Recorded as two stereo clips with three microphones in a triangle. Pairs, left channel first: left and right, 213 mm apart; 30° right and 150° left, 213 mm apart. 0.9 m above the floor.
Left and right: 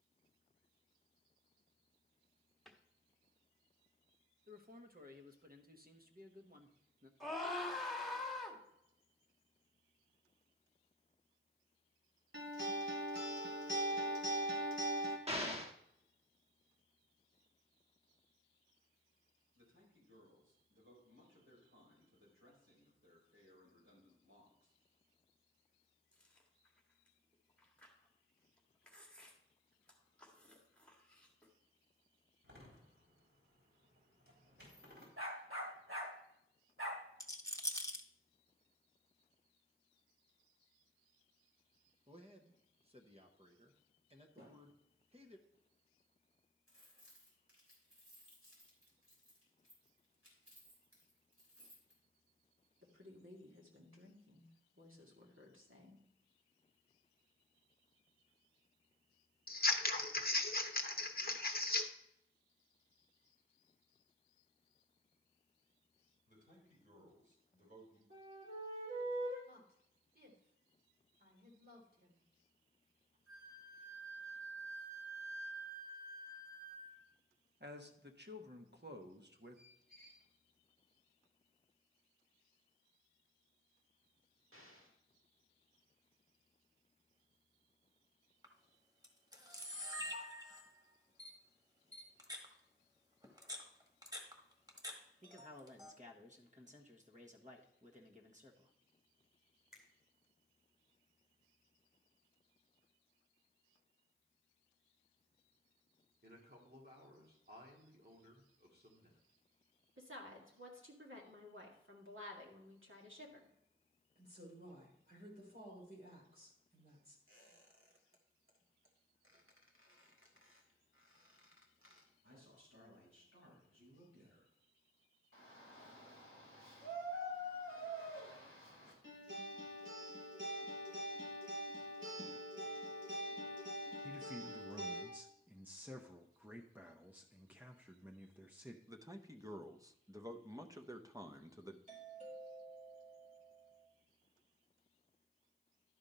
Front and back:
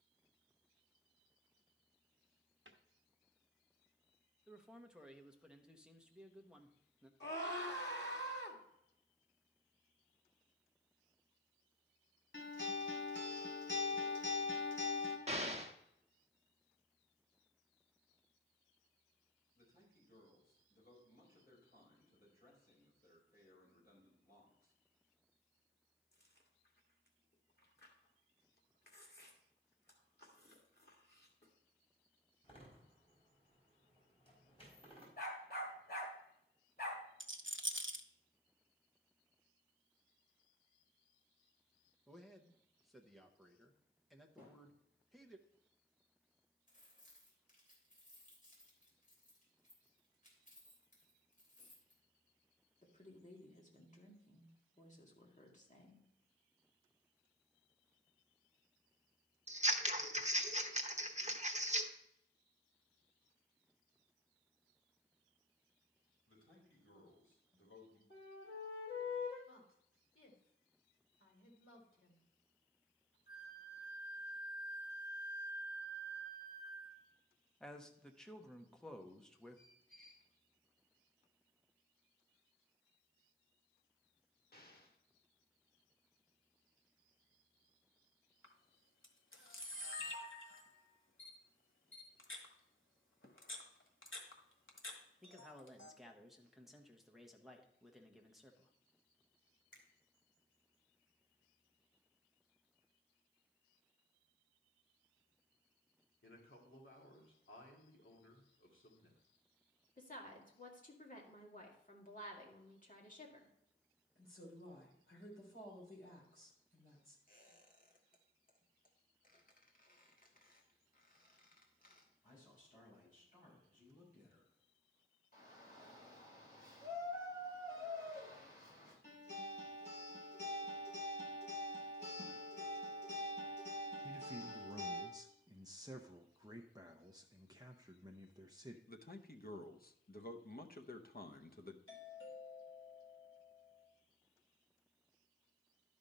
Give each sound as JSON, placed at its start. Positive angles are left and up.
{"t": 2.6, "sound": "a cupboard door", "azimuth_deg": 180, "distance_m": 1.0}
{"t": 4.5, "sound": "a man speaking", "azimuth_deg": -125, "distance_m": 1.0}
{"t": 7.2, "sound": "a scream", "azimuth_deg": 0, "distance_m": 2.0}
{"t": 12.3, "sound": "a guitar", "azimuth_deg": -60, "distance_m": 2.0}
{"t": 15.3, "sound": "an explosion", "azimuth_deg": -150, "distance_m": 1.1}
{"t": 19.6, "sound": "a man speaking", "azimuth_deg": -75, "distance_m": 4.5}
{"t": 26.1, "sound": "chewing", "azimuth_deg": 5, "distance_m": 1.8}
{"t": 32.4, "sound": "a door slam", "azimuth_deg": -95, "distance_m": 3.5}
{"t": 35.2, "sound": "a dog barking", "azimuth_deg": -75, "distance_m": 1.9}
{"t": 37.2, "sound": "a rattle", "azimuth_deg": 160, "distance_m": 0.7}
{"t": 42.1, "sound": "a man speaking", "azimuth_deg": -120, "distance_m": 0.9}
{"t": 44.4, "sound": "a thud", "azimuth_deg": -80, "distance_m": 5.0}
{"t": 46.7, "sound": "keys jangling", "azimuth_deg": -80, "distance_m": 3.0}
{"t": 52.8, "sound": "a woman speaking", "azimuth_deg": -85, "distance_m": 2.0}
{"t": 59.5, "sound": "scissors", "azimuth_deg": 110, "distance_m": 0.7}
{"t": 66.3, "sound": "a man speaking", "azimuth_deg": -40, "distance_m": 4.5}
{"t": 68.1, "sound": "a flute", "azimuth_deg": -65, "distance_m": 5.0}
{"t": 69.5, "sound": "a woman speaking", "azimuth_deg": -45, "distance_m": 2.5}
{"t": 73.3, "sound": "a flute", "azimuth_deg": -80, "distance_m": 6.0}
{"t": 77.6, "sound": "a man speaking", "azimuth_deg": -115, "distance_m": 1.0}
{"t": 79.6, "sound": "a squeak", "azimuth_deg": -45, "distance_m": 3.5}
{"t": 84.5, "sound": "an explosion", "azimuth_deg": -75, "distance_m": 1.3}
{"t": 88.4, "sound": "a camera shutter", "azimuth_deg": -20, "distance_m": 1.4}
{"t": 95.2, "sound": "a man speaking", "azimuth_deg": -120, "distance_m": 1.2}
{"t": 99.7, "sound": "a finger snap", "azimuth_deg": 0, "distance_m": 2.5}
{"t": 106.2, "sound": "a man speaking", "azimuth_deg": -50, "distance_m": 1.9}
{"t": 110.0, "sound": "a woman speaking", "azimuth_deg": -80, "distance_m": 2.0}
{"t": 114.2, "sound": "a woman speaking", "azimuth_deg": -50, "distance_m": 3.5}
{"t": 117.3, "sound": "a squeak", "azimuth_deg": -80, "distance_m": 1.7}
{"t": 122.2, "sound": "a man speaking", "azimuth_deg": -80, "distance_m": 6.0}
{"t": 125.3, "sound": "a shout", "azimuth_deg": -75, "distance_m": 5.0}
{"t": 129.0, "sound": "a guitar", "azimuth_deg": -70, "distance_m": 5.5}
{"t": 134.0, "sound": "a man speaking", "azimuth_deg": -160, "distance_m": 0.7}
{"t": 138.9, "sound": "a man speaking", "azimuth_deg": -20, "distance_m": 0.7}
{"t": 141.9, "sound": "a doorbell", "azimuth_deg": -40, "distance_m": 4.0}